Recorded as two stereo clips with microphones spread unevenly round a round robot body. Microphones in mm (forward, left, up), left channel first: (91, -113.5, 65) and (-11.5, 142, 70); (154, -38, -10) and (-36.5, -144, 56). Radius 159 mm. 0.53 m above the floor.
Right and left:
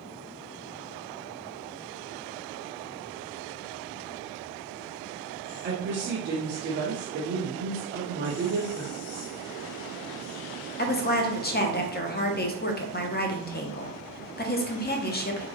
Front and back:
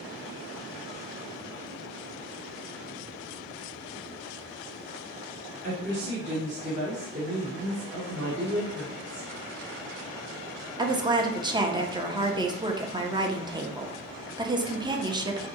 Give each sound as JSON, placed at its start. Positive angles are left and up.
{"t": 5.6, "sound": "a woman speaking", "azimuth_deg": 140, "distance_m": 1.1}
{"t": 10.8, "sound": "a woman speaking", "azimuth_deg": -65, "distance_m": 0.8}